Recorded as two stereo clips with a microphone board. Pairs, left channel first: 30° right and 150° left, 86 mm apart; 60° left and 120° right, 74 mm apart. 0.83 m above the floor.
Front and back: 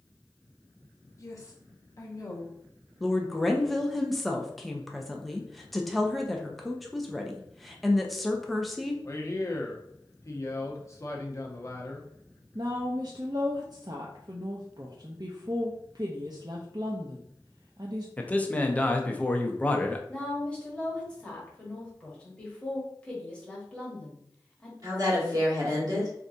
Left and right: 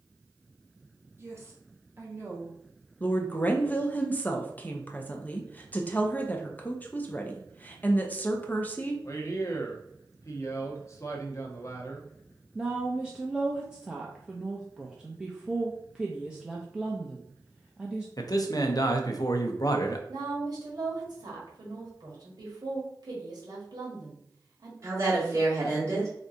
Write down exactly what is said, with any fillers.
Yes, I know. Lord Grenville himself came presently to tell her that her coach was ready, and that Sir Percy... Wait here, he yelled, sliding down the ladder. Now Mister Lowe had started for North Broughton before Phineas left London, and his... If this man dies before you've brought it up... Now Mister Lowe had started for North Broughton before Phineas left London, and... How that affair had ended?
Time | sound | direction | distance
1.2 | a woman speaking | 70° right | 1.2 m
3.0 | a woman speaking | 55° left | 0.6 m
9.1 | a man speaking | 20° left | 0.9 m
12.6 | a woman speaking | 165° left | 0.5 m
18.2 | a man speaking | 40° left | 0.6 m
20.1 | a woman speaking | 105° right | 1.6 m
24.8 | a woman speaking | 170° right | 1.9 m